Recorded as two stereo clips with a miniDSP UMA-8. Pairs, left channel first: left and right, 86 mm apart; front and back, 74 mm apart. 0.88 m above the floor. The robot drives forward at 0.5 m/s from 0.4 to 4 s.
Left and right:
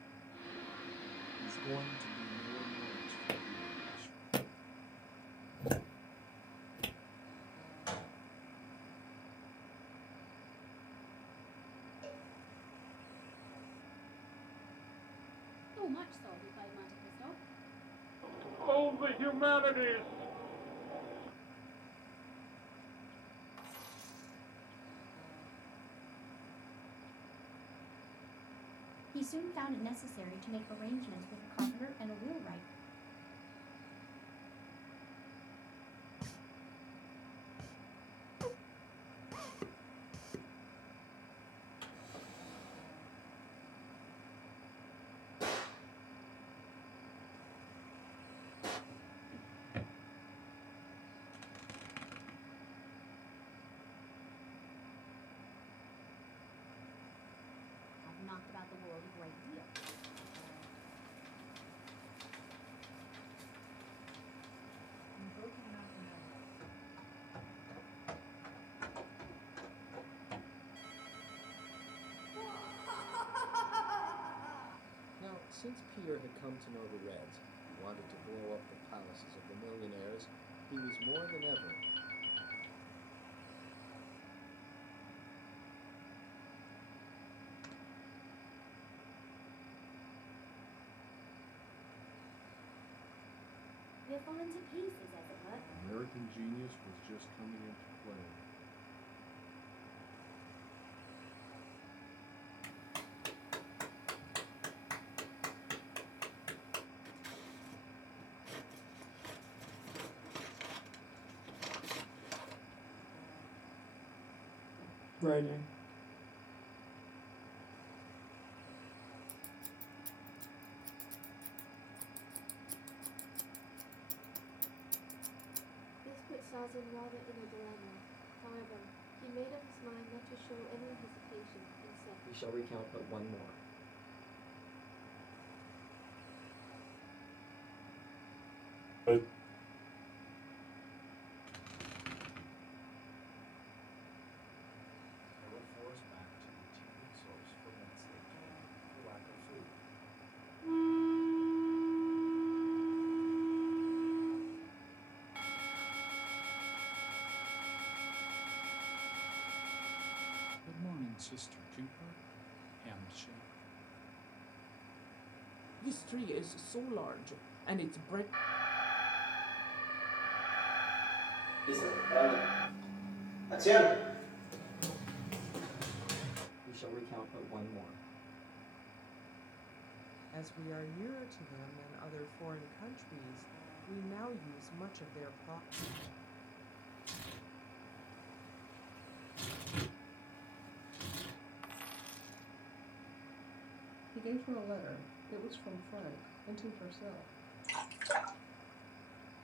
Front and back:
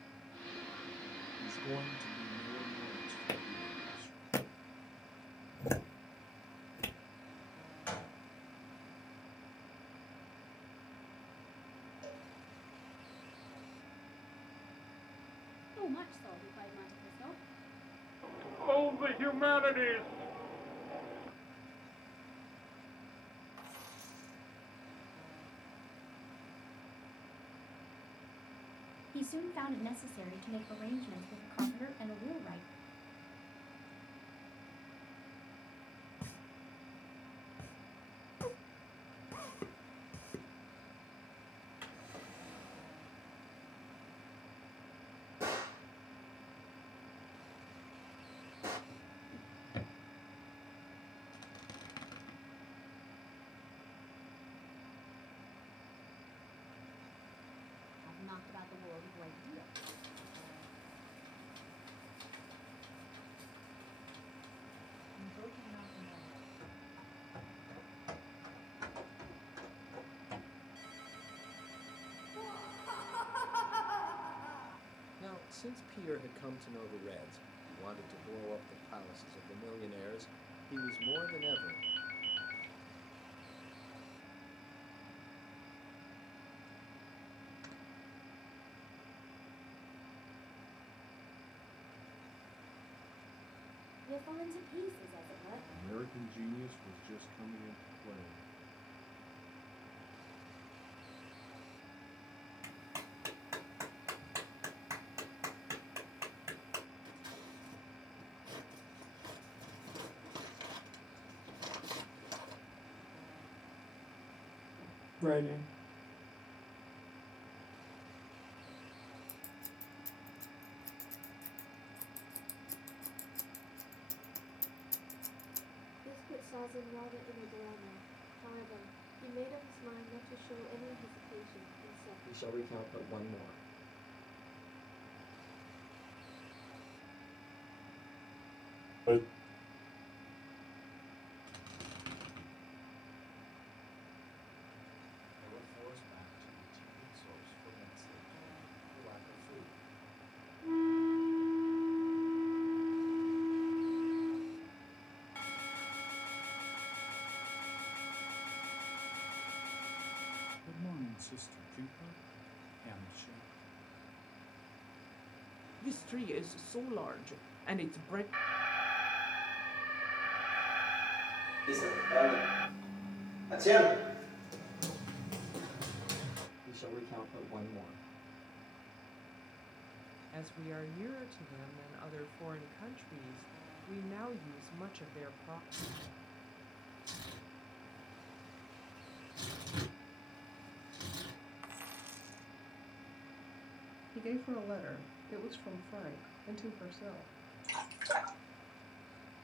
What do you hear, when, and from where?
1.4 s a man speaking: 145° right, 0.7 m; by 4.3 s 170° right, 1.9 m
3.3 s a clap: 35° left, 1.0 m; by 7.0 s 55° left, 0.8 m
7.9 s a gunshot: 65° left, 1.8 m
12.0 s a cowbell: 160° right, 1.1 m
15.8 s a woman speaking: 65° right, 0.9 m
18.2 s a shout: 110° right, 1.4 m
23.6 s a dropped coin: 140° left, 2.5 m
29.1 s a woman speaking: 55° left, 1.2 m
31.6 s a snare drum: 140° right, 0.6 m
36.2 s a pop: 15° left, 0.6 m
41.8 s a drawer: 115° left, 1.7 m
45.4 s a gunshot: 130° left, 2 m
48.9 s a drawer: 25° right, 0.9 m
51.3 s a squeak: 25° left, 0.6 m
58.0 s a woman speaking: 150° left, 0.8 m
59.8 s a crack: 175° right, 1.3 m
65.2 s a woman speaking: 120° left, 2.5 m
66.6 s running footsteps: 170° right, 2 m; by 70.5 s 130° left, 3 m
70.8 s a ringtone: 165° right, 2 m
72.4 s laughter: 45° left, 0.9 m
75.2 s a man speaking: 85° right, 0.7 m
80.8 s a ringtone: 100° right, 1.5 m
87.6 s snoring: 140° left, 0.7 m
94.1 s a woman speaking: 165° left, 2.5 m
95.7 s a man speaking: 135° right, 0.6 m
102.6 s a clap: 130° left, 3 m
107.0 s scissors: straight behind, 2.5 m
112.7 s writing: 110° left, 1.6 m
119.3 s scissors: 50° right, 0.6 m
126.0 s a woman speaking: 145° left, 2.5 m
132.2 s a man speaking: 20° left, 1.0 m
139.1 s hammering: 160° right, 2.5 m
141.5 s a squeak: 165° left, 1.2 m
145.4 s a man speaking: 160° right, 2.5 m
150.6 s a flute: 160° right, 2 m
155.3 s an alarm: 35° right, 0.9 m
160.7 s a man speaking: 5° right, 0.7 m
165.8 s a woman speaking: 75° left, 0.7 m
168.3 s an alarm: 110° left, 1.3 m
171.7 s running footsteps: 85° left, 1.8 m; by 176.5 s straight behind, 2.5 m
176.7 s a man speaking: 155° right, 2.5 m
180.3 s a woman speaking: 110° left, 0.5 m
185.7 s tearing paper: 160° left, 2.5 m
191.6 s a dropped coin: 150° left, 0.5 m
194.2 s a woman speaking: 100° right, 1.3 m
197.6 s dripping: 145° left, 1.9 m